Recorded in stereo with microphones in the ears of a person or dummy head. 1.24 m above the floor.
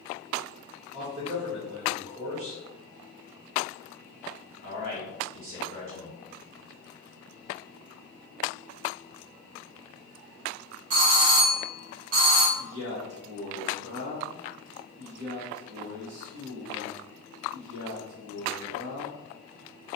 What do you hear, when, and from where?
0.9 s a man speaking: 35° right (ahead or behind), 0.9 m
4.6 s a man speaking: 75° right (ahead or behind), 1.5 m
10.9 s a doorbell: 45° right (ahead or behind), 0.6 m
12.6 s a man speaking: 85° right, 1.0 m